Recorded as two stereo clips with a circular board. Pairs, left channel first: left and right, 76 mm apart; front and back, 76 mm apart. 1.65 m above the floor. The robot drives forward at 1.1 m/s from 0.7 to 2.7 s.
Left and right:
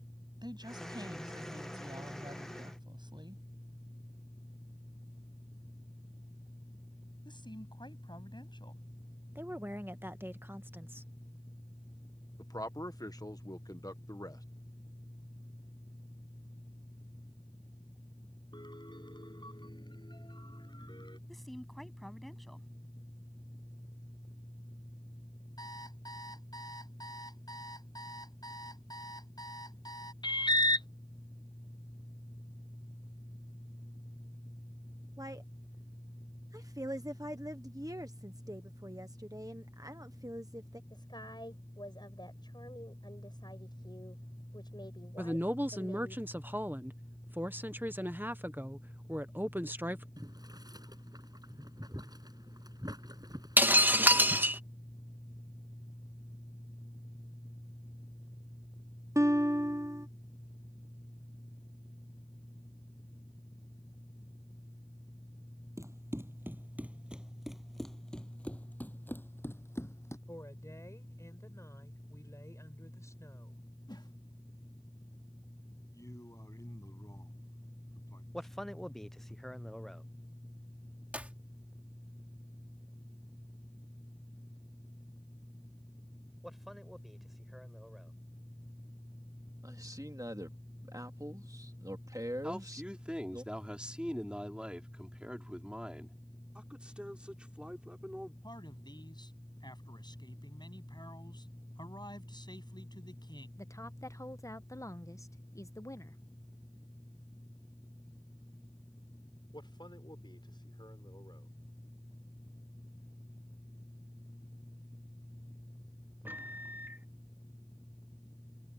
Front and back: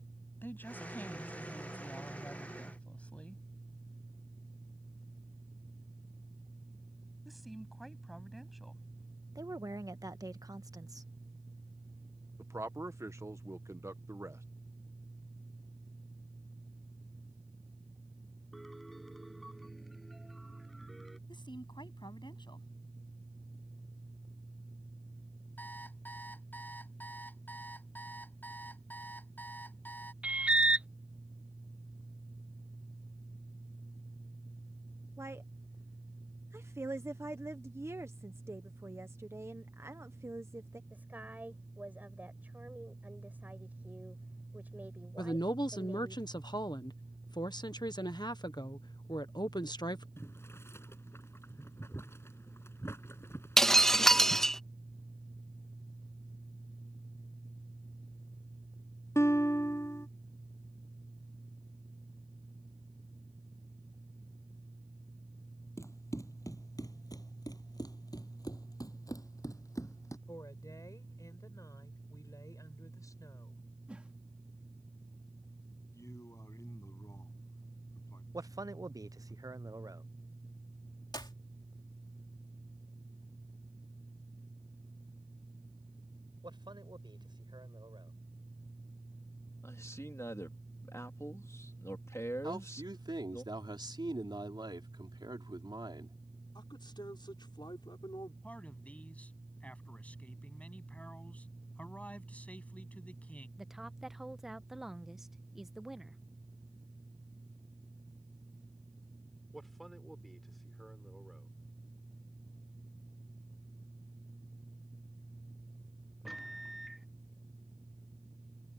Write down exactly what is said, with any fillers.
They just came into the yellow rather breathlessly. This seemed quite providential. They were wearing it that day to Constance. The proper officials will conduct the rest. This seemed quite providential. Why, I feel as if I'd lived years since day before yesterday, and I don't feel as if the... The sky was of that charming, undecided hue, which may be white. Where the nobles and merchants of Holland, four centuries and a half ago, were at open strife... For a day and a night we lay under the snow. You are in the wrong. What fun it will be to see her in Little Robe. What fun it will be to see her in Little Robe. I see neither apples nor pears. How few things nor... thou hast seen in thy life compared with mine. I could stand such fly-flapping old... Part of these, after escaping many perils, arrived safely to the king. The top that holds out the longest is the winner. What fun it will be to see her in Little Robe.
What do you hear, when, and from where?
0.4 s a woman speaking: 65° right; by 3.4 s 75° right
7.2 s a woman speaking: 90° left
9.3 s a woman speaking: 150° right
12.4 s a man speaking: 125° left
18.5 s a piano: 85° left
21.3 s a woman speaking: 5° left
25.6 s an alarm clock: 65° left
30.2 s an alarm: 105° left
35.2 s a woman speaking: 130° right
40.9 s a woman speaking: 110° left
45.2 s a woman speaking: 25° right
50.2 s boiling: 60° right
53.6 s breaking glass: 80° right
59.1 s a guitar: 50° right
65.8 s running footsteps: 45° right; by 70.2 s 40° left
70.3 s a woman speaking: 40° left
73.9 s a whoosh: 105° left
75.9 s a man speaking: 45° left
78.3 s a man speaking: 175° left
81.1 s a clap: 20° right
86.4 s a man speaking: 175° right
89.6 s a man speaking: 50° right
92.4 s a man speaking: 165° right
96.5 s a man speaking: 10° right
98.4 s a man speaking: 70° left
103.6 s a woman speaking: 95° left
109.5 s a man speaking: 85° left
116.2 s a microwave: 95° right